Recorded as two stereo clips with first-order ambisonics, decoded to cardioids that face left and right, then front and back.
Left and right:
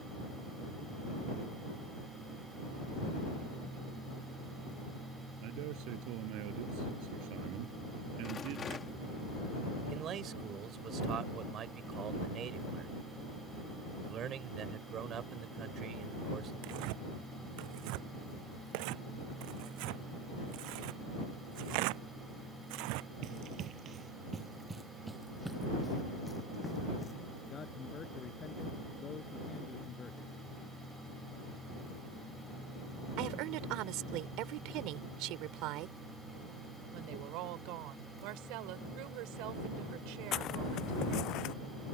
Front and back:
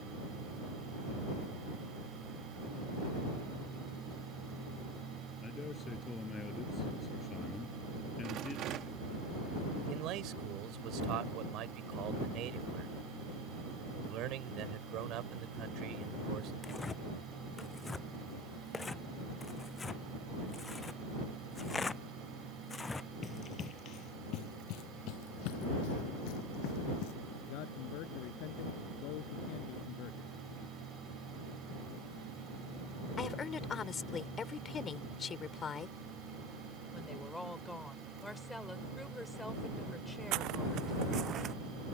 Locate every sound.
5.4 s a man speaking: 70° right
8.2 s a rattle: 150° left
9.9 s a man speaking: 145° right
16.6 s tearing paper: 80° right
23.2 s running footsteps: 70° right; by 27.1 s 10° left
27.5 s a man speaking: 25° left
33.2 s a woman speaking: 65° right
36.9 s a woman speaking: 85° right
40.3 s footsteps: 145° left; by 41.5 s 120° left